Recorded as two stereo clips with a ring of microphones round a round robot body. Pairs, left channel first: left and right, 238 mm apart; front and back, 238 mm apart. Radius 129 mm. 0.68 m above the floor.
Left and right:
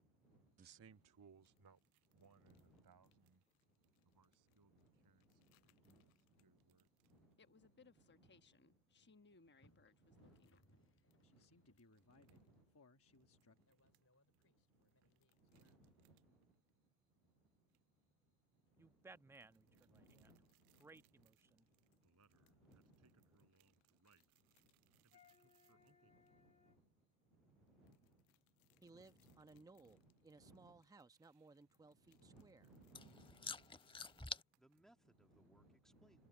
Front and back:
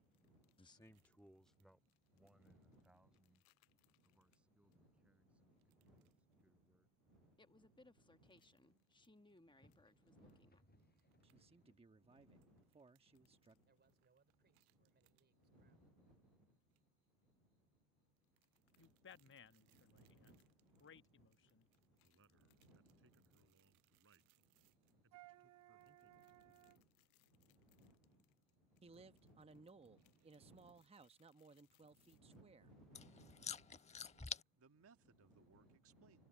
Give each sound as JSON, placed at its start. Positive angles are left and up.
{"t": 0.6, "sound": "a man speaking", "azimuth_deg": -50}
{"t": 7.4, "sound": "a woman speaking", "azimuth_deg": 65}
{"t": 9.6, "sound": "footsteps", "azimuth_deg": 55}
{"t": 11.2, "sound": "a man speaking", "azimuth_deg": 115}
{"t": 13.7, "sound": "a man speaking", "azimuth_deg": 130}
{"t": 18.8, "sound": "a man speaking", "azimuth_deg": -15}
{"t": 22.0, "sound": "a man speaking", "azimuth_deg": -130}
{"t": 25.1, "sound": "a flute", "azimuth_deg": 160}
{"t": 28.8, "sound": "a man speaking", "azimuth_deg": -150}
{"t": 33.0, "sound": "chewing", "azimuth_deg": 35}
{"t": 34.6, "sound": "a man speaking", "azimuth_deg": 180}